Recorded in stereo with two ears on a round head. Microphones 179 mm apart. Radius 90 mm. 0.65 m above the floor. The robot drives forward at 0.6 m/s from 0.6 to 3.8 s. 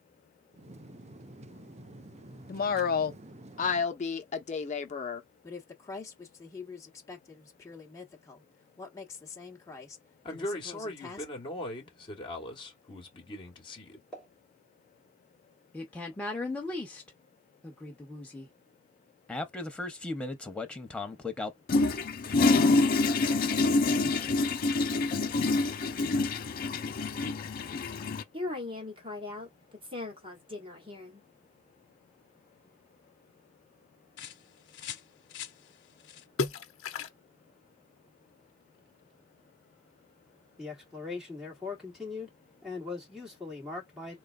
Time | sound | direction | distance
2.5 | a woman speaking | 45° left (ahead or behind) | 0.7 m
5.4 | a woman speaking | 15° left (ahead or behind) | 1.2 m
10.2 | a man speaking | 25° left (ahead or behind) | 1.5 m
14.1 | a pop | 5° left (ahead or behind) | 3 m
15.7 | a woman speaking | 5° left (ahead or behind) | 0.8 m
19.3 | a man speaking | 5° left (ahead or behind) | 0.5 m
21.7 | a toilet flushing | 45° left (ahead or behind) | 0.6 m
28.3 | a woman speaking | 25° right (ahead or behind) | 1.4 m
34.2 | a bird | 60° left (ahead or behind) | 0.8 m
36.4 | a splash | 65° left (ahead or behind) | 0.7 m
40.6 | a man speaking | 5° right (ahead or behind) | 2 m